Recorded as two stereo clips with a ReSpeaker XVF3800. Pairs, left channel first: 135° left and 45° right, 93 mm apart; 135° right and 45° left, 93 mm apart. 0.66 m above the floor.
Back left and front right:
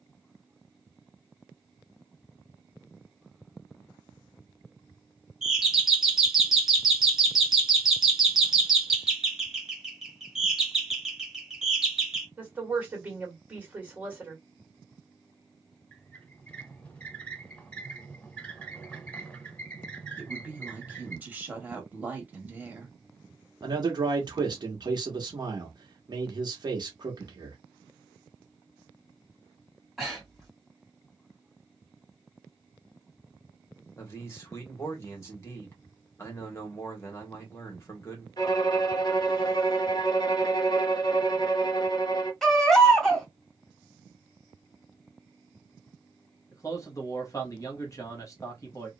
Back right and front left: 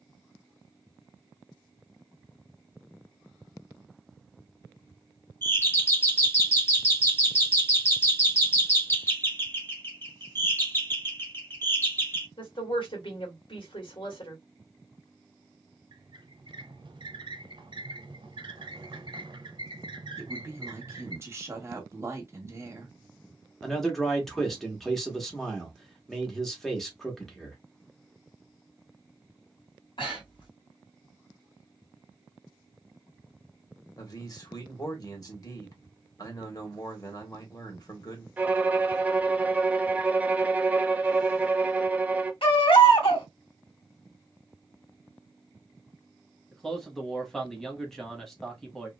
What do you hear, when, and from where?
5.4 s a doorbell: 125° right, 1.0 m
12.4 s a woman speaking: 120° right, 1.8 m
15.9 s a squeak: 60° left, 0.9 m
20.2 s a woman speaking: 15° left, 1.2 m
23.6 s a man speaking: 50° right, 1.2 m
30.0 s breathing: 130° right, 2.0 m
34.0 s a man speaking: 170° right, 1.3 m
38.4 s a violin: 115° left, 0.6 m
42.4 s a baby crying: 140° right, 1.7 m
46.5 s a man speaking: 145° left, 1.1 m